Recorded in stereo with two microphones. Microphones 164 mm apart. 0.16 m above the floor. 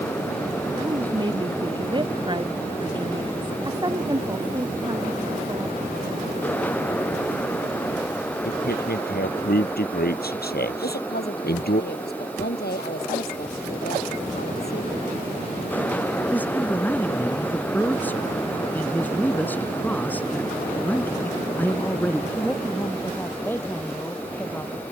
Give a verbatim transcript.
Maybe it will be wet by beginning. Asan kung po? The picnic had proved a great success. The door. One day I was unexpected to watch the His automatically the birds and his Rebus across at Rankin. I have already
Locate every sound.
0.8 s a woman speaking: 30° right (ahead or behind)
3.6 s a woman speaking: 25° right (ahead or behind)
8.4 s a man speaking: 70° left (ahead or behind)
10.8 s a woman speaking: 75° left (ahead or behind)
16.3 s a man speaking: 10° left (ahead or behind)
22.3 s a woman speaking: 10° left (ahead or behind)